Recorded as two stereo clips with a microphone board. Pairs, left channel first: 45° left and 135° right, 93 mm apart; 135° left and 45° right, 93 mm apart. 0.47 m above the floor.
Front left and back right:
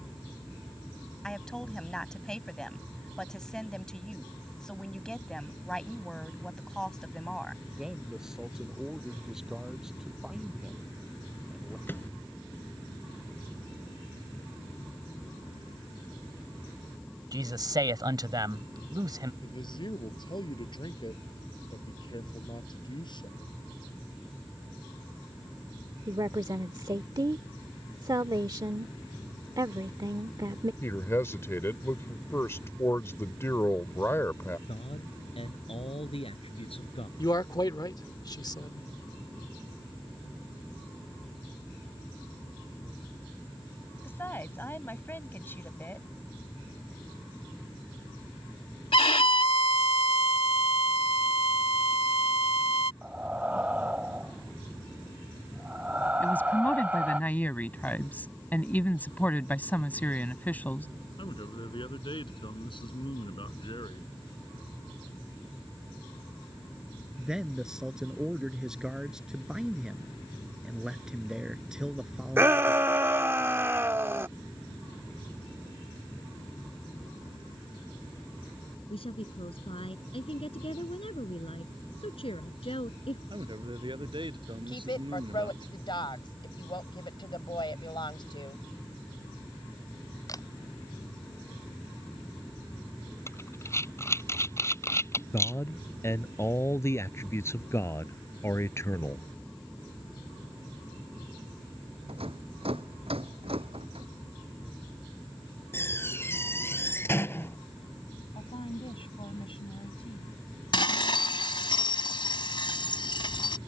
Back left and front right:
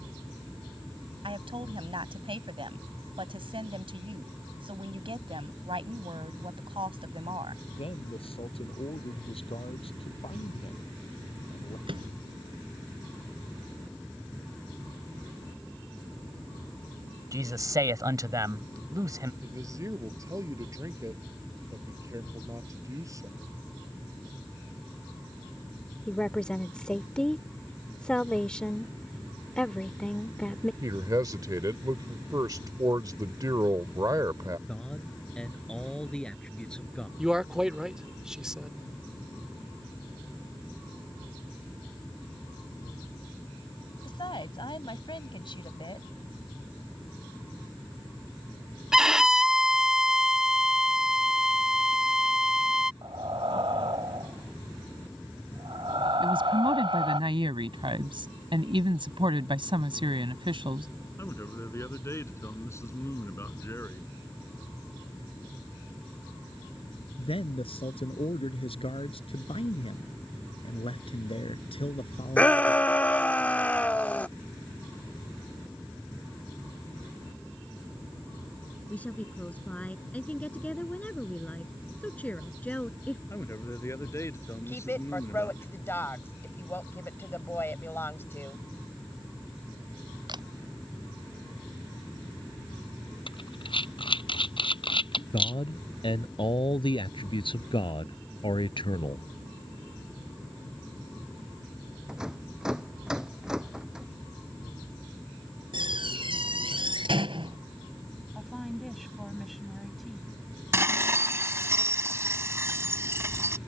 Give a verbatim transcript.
I have told him not to pay for them, but to send them to you. So when you get them, write me word what the cost of them are." Then the Sultan ordered his guards to find them, and Jesus saith unto them, "Loose him." The vizier will tell you to drink it, but be careful not to do so. He represented safety, salvation, everything that made... Peter hesitated, looking first towards the dear old briar patch. God and all the attributes of God. "You are quite right," she said. "Besides, I and my friend can shoot a bit." It was promoted by the Nairi tribes, and even supported by some Assyrian officials. I went over there the other day to tell Missus Moon about Jerry. Then the Sultan ordered his guards to bind him, and left him there till the following day. We shall be close by, and can get together whenever we like. So cheer up, Joe. If I went over there the other day to tell Missus Moon about... Keep it or throw it to the dogs, if you won't give it to the boy it belongs to. God and all the attributes of God are eternal. A fine dish for a missionary tea.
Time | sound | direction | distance
1.2 | a woman speaking | 35° right | ?
7.7 | a man speaking | 140° left | ?
11.9 | a microwave | 25° right | ?
17.3 | a man speaking | 95° right | ?
19.4 | a man speaking | 10° left | ?
26.1 | a woman speaking | 150° right | ?
30.8 | a man speaking | 10° right | ?
34.7 | a man speaking | 55° left | ?
37.2 | a man speaking | 35° left | ?
44.0 | a woman speaking | 110° left | ?
48.9 | a violin | 40° left | ?
53.0 | breathing | 60° right | ?
56.2 | a woman speaking | 25° right | ?
61.2 | a man speaking | 75° left | ?
67.2 | a man speaking | 145° left | ?
72.4 | a shout | 170° right | ?
78.9 | a woman speaking | 60° left | ?
83.3 | a man speaking | 165° right | ?
84.7 | a woman speaking | 70° left | ?
90.3 | a camera shutter | 5° right | ?
93.3 | breathing | 110° left | ?
95.3 | a man speaking | 110° left | ?
102.1 | a rattle | 130° right | ?
105.7 | a door slam | 20° right | ?
108.3 | a woman speaking | 45° left | ?
110.7 | dishes clattering | 15° left | ?